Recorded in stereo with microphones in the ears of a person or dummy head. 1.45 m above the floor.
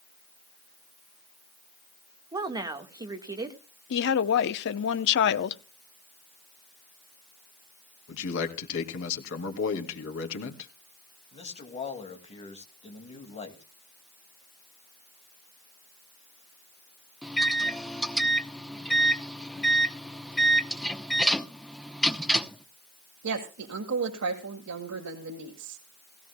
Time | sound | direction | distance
2.3 | a woman speaking | 20° right (ahead or behind) | 1.5 m
3.9 | a woman speaking | 60° left (ahead or behind) | 0.8 m
8.1 | a man speaking | 70° left (ahead or behind) | 2.5 m
11.3 | a man speaking | 35° left (ahead or behind) | 2 m
17.2 | a microwave | centre (ahead or behind) | 0.8 m
23.2 | a woman speaking | 80° right | 1.6 m